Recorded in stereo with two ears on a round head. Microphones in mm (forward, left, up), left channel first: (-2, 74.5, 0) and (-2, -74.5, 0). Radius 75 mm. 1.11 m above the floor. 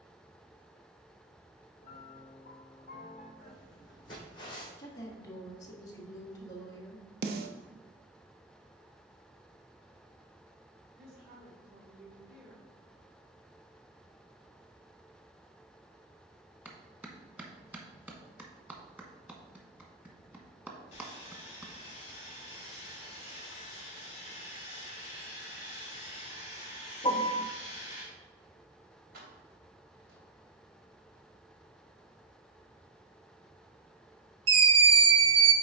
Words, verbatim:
Shut that door so Mister Bloom to the lawyer. Miss Harvey told me you were here.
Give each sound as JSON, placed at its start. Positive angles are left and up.
{"t": 1.8, "sound": "a piano", "side_deg": 50, "distance_m": 1.6}
{"t": 3.4, "sound": "footsteps", "side_deg": 25, "distance_m": 3.5}
{"t": 4.8, "sound": "a woman speaking", "side_deg": 20, "distance_m": 1.7}
{"t": 7.2, "sound": "a snare drum", "side_deg": -60, "distance_m": 0.8}
{"t": 10.9, "sound": "a woman speaking", "side_deg": -65, "distance_m": 3.0}
{"t": 16.6, "sound": "a clap", "side_deg": -10, "distance_m": 1.2}
{"t": 20.9, "sound": "sawing", "side_deg": 40, "distance_m": 3.5}
{"t": 27.0, "sound": "a piano", "side_deg": 25, "distance_m": 0.7}
{"t": 29.1, "sound": "keys jangling", "side_deg": -65, "distance_m": 3.0}
{"t": 34.5, "sound": "a scream", "side_deg": -30, "distance_m": 0.7}